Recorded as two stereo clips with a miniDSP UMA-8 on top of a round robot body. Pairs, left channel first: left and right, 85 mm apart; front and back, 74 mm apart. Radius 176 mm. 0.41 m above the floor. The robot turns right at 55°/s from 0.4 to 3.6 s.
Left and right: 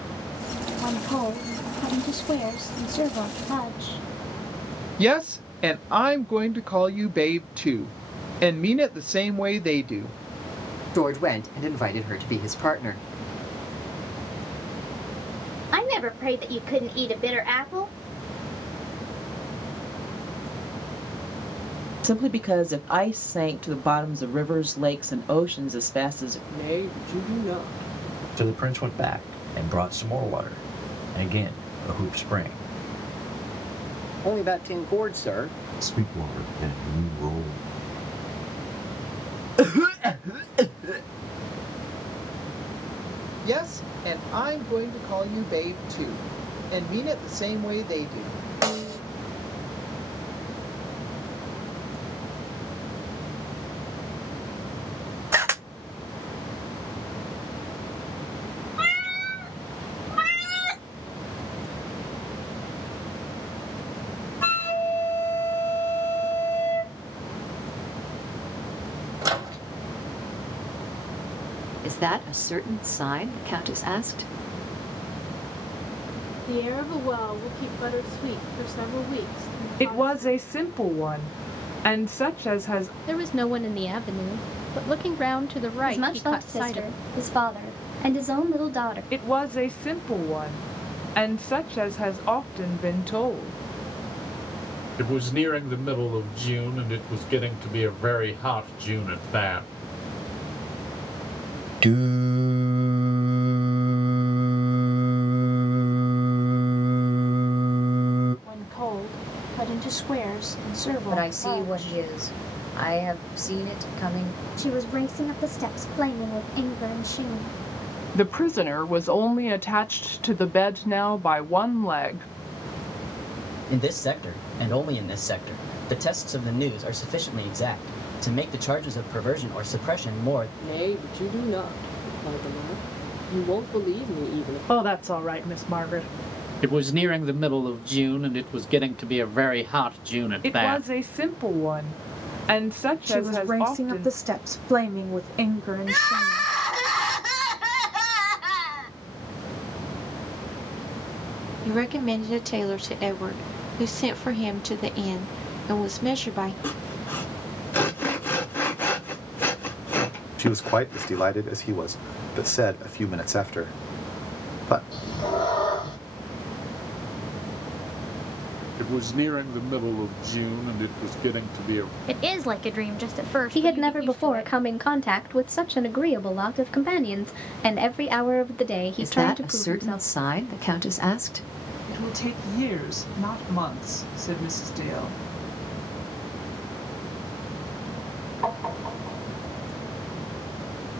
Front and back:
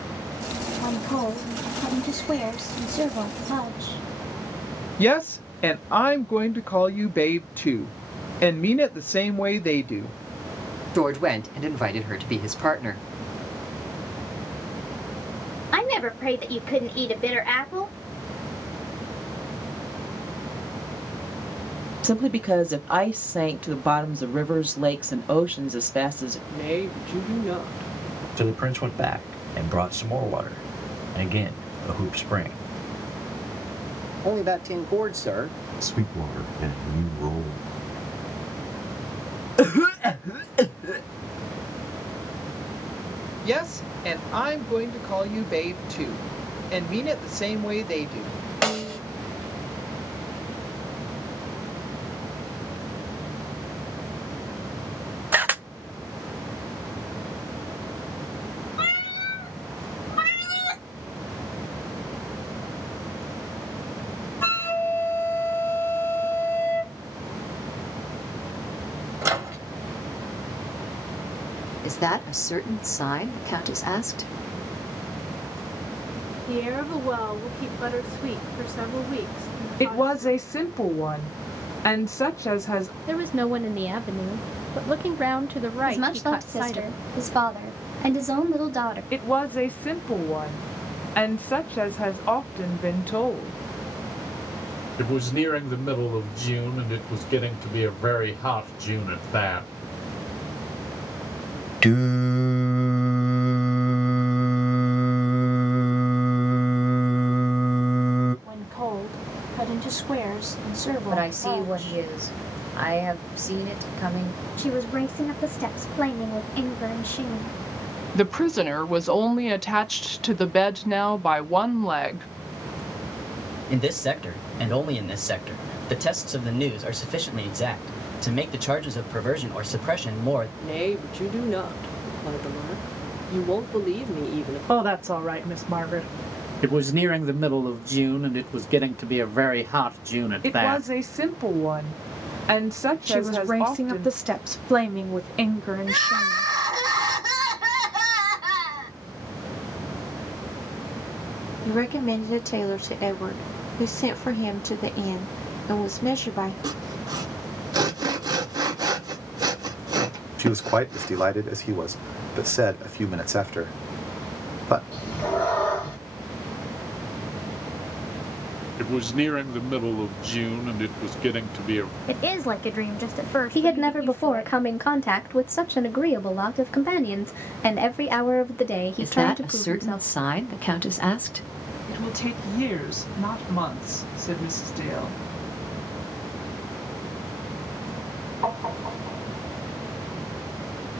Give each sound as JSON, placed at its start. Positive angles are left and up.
{"t": 0.8, "sound": "a woman speaking", "azimuth_deg": 10, "distance_m": 1.1}
{"t": 5.0, "sound": "a woman speaking", "azimuth_deg": -30, "distance_m": 0.8}
{"t": 10.9, "sound": "a woman speaking", "azimuth_deg": 110, "distance_m": 1.3}
{"t": 15.7, "sound": "a woman speaking", "azimuth_deg": -50, "distance_m": 1.3}
{"t": 22.0, "sound": "a woman speaking", "azimuth_deg": -135, "distance_m": 1.4}
{"t": 26.5, "sound": "a woman speaking", "azimuth_deg": -115, "distance_m": 1.2}
{"t": 28.4, "sound": "a man speaking", "azimuth_deg": -135, "distance_m": 1.5}
{"t": 34.2, "sound": "a man speaking", "azimuth_deg": 150, "distance_m": 1.1}
{"t": 35.8, "sound": "a man speaking", "azimuth_deg": -135, "distance_m": 1.5}
{"t": 39.6, "sound": "a cough", "azimuth_deg": -40, "distance_m": 0.8}
{"t": 43.4, "sound": "a woman speaking", "azimuth_deg": -100, "distance_m": 1.3}
{"t": 48.6, "sound": "a snare drum", "azimuth_deg": -80, "distance_m": 1.5}
{"t": 55.3, "sound": "a camera shutter", "azimuth_deg": -130, "distance_m": 0.6}
{"t": 58.8, "sound": "a cat meowing", "azimuth_deg": 0, "distance_m": 1.6}
{"t": 64.4, "sound": "a flute", "azimuth_deg": 40, "distance_m": 0.8}
{"t": 69.2, "sound": "a microwave", "azimuth_deg": -130, "distance_m": 1.4}
{"t": 71.8, "sound": "a woman speaking", "azimuth_deg": -30, "distance_m": 1.0}
{"t": 76.5, "sound": "a woman speaking", "azimuth_deg": 110, "distance_m": 1.3}
{"t": 79.8, "sound": "a woman speaking", "azimuth_deg": 35, "distance_m": 1.0}
{"t": 83.1, "sound": "a woman speaking", "azimuth_deg": 160, "distance_m": 1.0}
{"t": 85.9, "sound": "a woman speaking", "azimuth_deg": -145, "distance_m": 1.7}
{"t": 89.1, "sound": "a woman speaking", "azimuth_deg": 35, "distance_m": 0.8}
{"t": 95.0, "sound": "a man speaking", "azimuth_deg": 20, "distance_m": 1.8}
{"t": 101.8, "sound": "singing", "azimuth_deg": -85, "distance_m": 0.9}
{"t": 108.5, "sound": "a woman speaking", "azimuth_deg": 135, "distance_m": 1.4}
{"t": 111.1, "sound": "a woman speaking", "azimuth_deg": 135, "distance_m": 1.5}
{"t": 114.6, "sound": "a woman speaking", "azimuth_deg": 55, "distance_m": 1.2}
{"t": 118.2, "sound": "a woman speaking", "azimuth_deg": 85, "distance_m": 0.7}
{"t": 123.7, "sound": "a man speaking", "azimuth_deg": 100, "distance_m": 1.7}
{"t": 130.6, "sound": "a woman speaking", "azimuth_deg": 80, "distance_m": 1.2}
{"t": 134.7, "sound": "a woman speaking", "azimuth_deg": 145, "distance_m": 1.1}
{"t": 136.6, "sound": "a man speaking", "azimuth_deg": -160, "distance_m": 1.0}
{"t": 140.4, "sound": "a woman speaking", "azimuth_deg": -155, "distance_m": 1.1}
{"t": 143.1, "sound": "a woman speaking", "azimuth_deg": -110, "distance_m": 1.3}
{"t": 145.9, "sound": "crying", "azimuth_deg": 180, "distance_m": 1.8}
{"t": 151.7, "sound": "a woman speaking", "azimuth_deg": 0, "distance_m": 1.3}
{"t": 156.6, "sound": "sawing", "azimuth_deg": 155, "distance_m": 0.8}
{"t": 160.4, "sound": "a man speaking", "azimuth_deg": 140, "distance_m": 1.2}
{"t": 164.9, "sound": "a cat meowing", "azimuth_deg": 65, "distance_m": 1.3}
{"t": 168.8, "sound": "a man speaking", "azimuth_deg": -100, "distance_m": 0.9}
{"t": 172.1, "sound": "a woman speaking", "azimuth_deg": -10, "distance_m": 0.8}
{"t": 173.6, "sound": "a woman speaking", "azimuth_deg": 30, "distance_m": 1.0}
{"t": 179.0, "sound": "a woman speaking", "azimuth_deg": 50, "distance_m": 0.9}
{"t": 181.9, "sound": "a woman speaking", "azimuth_deg": 50, "distance_m": 1.9}
{"t": 188.4, "sound": "tapping", "azimuth_deg": -170, "distance_m": 1.7}